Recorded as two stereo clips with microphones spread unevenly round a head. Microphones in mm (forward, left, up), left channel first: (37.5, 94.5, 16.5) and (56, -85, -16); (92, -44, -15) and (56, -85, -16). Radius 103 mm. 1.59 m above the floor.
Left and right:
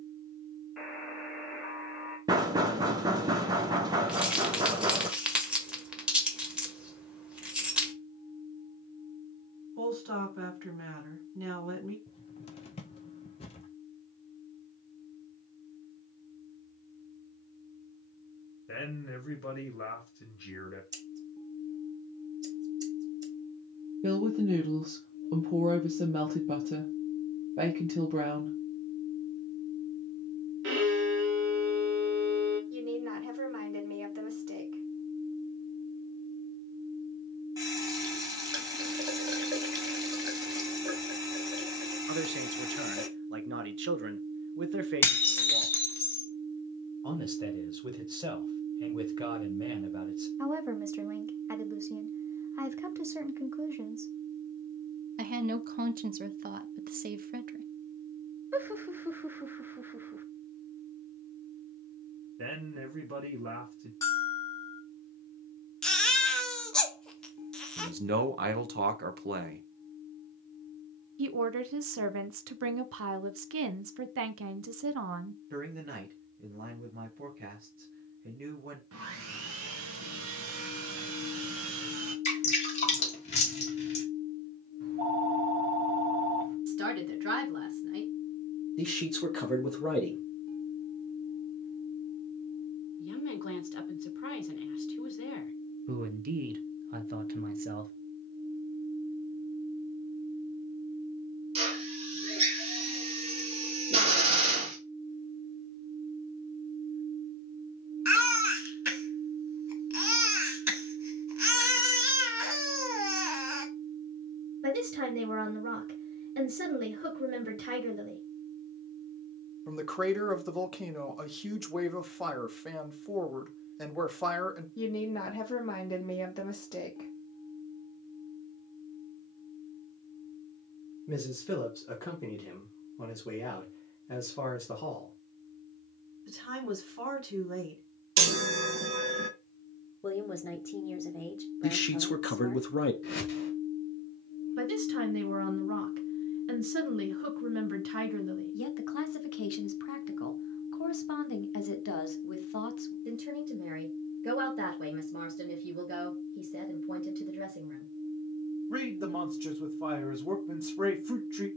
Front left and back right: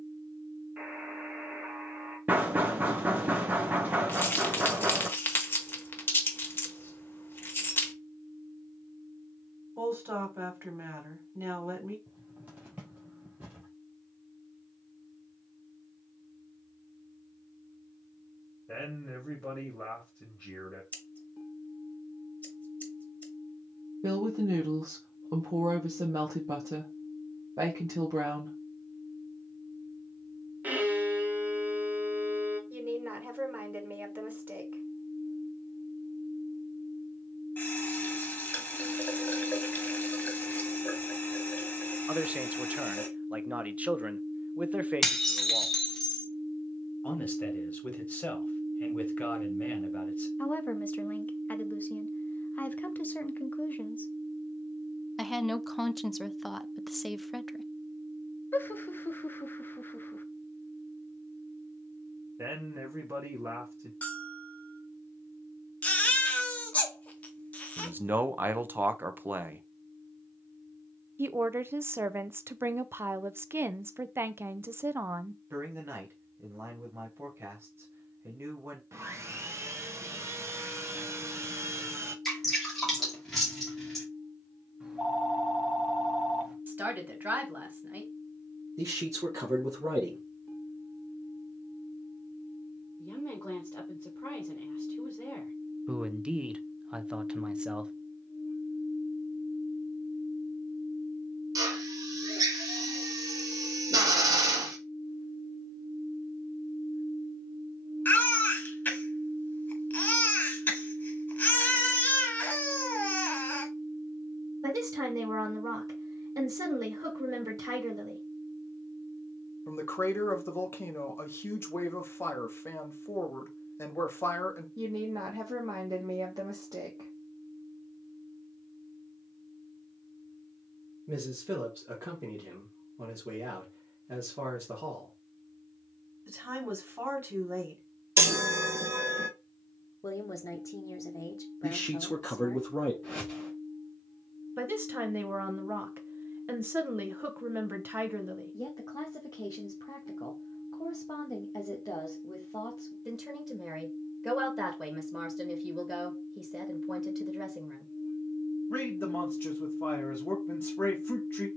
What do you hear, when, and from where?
0.8 s a buzzer: 175° left, 1.1 m
2.3 s knocking: 155° right, 0.6 m
4.1 s keys jangling: 5° left, 1.1 m
9.8 s a woman speaking: 85° right, 1.7 m
12.1 s a cupboard door: 155° left, 0.5 m
18.7 s a man speaking: 125° left, 1.3 m
20.9 s scissors: 15° right, 1.5 m
24.0 s a woman speaking: 150° right, 0.6 m
30.6 s a violin: 75° right, 1.1 m
32.7 s a woman speaking: 75° right, 1.6 m
37.6 s a running tap: 10° right, 1.7 m
42.1 s a man speaking: 65° right, 0.7 m
45.0 s dishes clattering: 120° left, 0.6 m
47.0 s a man speaking: 15° right, 1.5 m
50.4 s a woman speaking: 5° right, 0.6 m
55.2 s a woman speaking: 40° right, 0.5 m
58.5 s laughter: straight ahead, 0.8 m
62.4 s a man speaking: 90° right, 1.0 m
64.0 s a bell: 70° left, 1.2 m
65.8 s a baby crying: 35° left, 0.8 m
67.8 s a man speaking: 100° right, 0.5 m
71.2 s a woman speaking: 85° right, 0.5 m
75.5 s a man speaking: 120° right, 0.7 m
78.9 s sawing: 95° right, 0.8 m
82.2 s dripping: 135° left, 1.2 m
84.8 s a phone ringing: 55° right, 1.2 m
86.7 s a woman speaking: 75° right, 1.8 m
88.8 s a man speaking: straight behind, 0.8 m
93.0 s a woman speaking: 125° left, 1.2 m
95.9 s a man speaking: 65° right, 0.6 m
101.5 s a drill: 145° right, 0.6 m
108.0 s a baby crying: straight ahead, 1.8 m
114.6 s a woman speaking: 130° right, 1.2 m
119.7 s a woman speaking: 10° left, 1.1 m
124.8 s a woman speaking: 170° left, 0.9 m
131.1 s a man speaking: 165° left, 1.1 m
136.3 s a woman speaking: 85° right, 1.7 m
138.2 s a chime: 85° right, 0.8 m
140.0 s a woman speaking: 20° left, 0.7 m
141.6 s a man speaking: 125° left, 0.6 m
143.0 s a whoosh: 125° left, 1.4 m
144.6 s a woman speaking: 85° right, 0.8 m
148.5 s a woman speaking: 110° left, 0.8 m
153.1 s a woman speaking: 50° right, 1.4 m
158.7 s a man speaking: 10° right, 0.9 m